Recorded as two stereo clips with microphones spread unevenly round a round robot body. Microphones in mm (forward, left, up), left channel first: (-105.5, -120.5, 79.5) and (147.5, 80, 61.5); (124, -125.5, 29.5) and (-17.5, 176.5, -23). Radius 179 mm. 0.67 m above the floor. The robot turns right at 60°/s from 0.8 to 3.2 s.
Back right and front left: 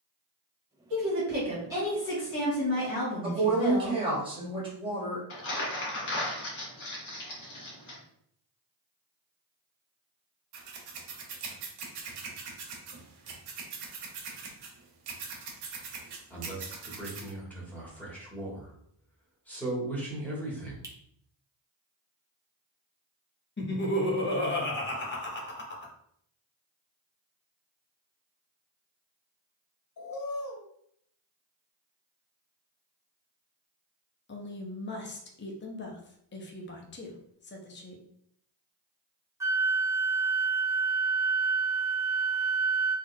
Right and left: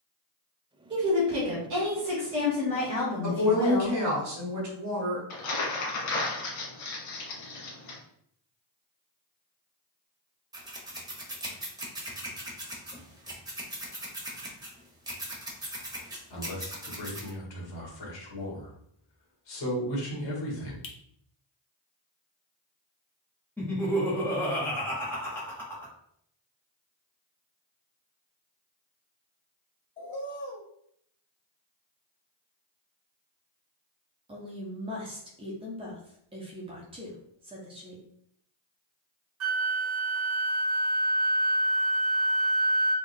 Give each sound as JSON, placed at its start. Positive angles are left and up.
{"t": 0.9, "sound": "a woman speaking", "azimuth_deg": 65, "distance_m": 1.6}
{"t": 3.2, "sound": "a woman speaking", "azimuth_deg": 110, "distance_m": 1.7}
{"t": 5.3, "sound": "crumpling", "azimuth_deg": -90, "distance_m": 1.4}
{"t": 10.5, "sound": "scissors", "azimuth_deg": 35, "distance_m": 1.2}
{"t": 16.3, "sound": "a man speaking", "azimuth_deg": -55, "distance_m": 1.7}
{"t": 20.8, "sound": "a finger snap", "azimuth_deg": -40, "distance_m": 1.0}
{"t": 23.6, "sound": "laughter", "azimuth_deg": -160, "distance_m": 1.1}
{"t": 30.0, "sound": "a bird", "azimuth_deg": -120, "distance_m": 0.6}
{"t": 34.3, "sound": "a woman speaking", "azimuth_deg": 175, "distance_m": 0.8}
{"t": 39.4, "sound": "a flute", "azimuth_deg": 115, "distance_m": 0.6}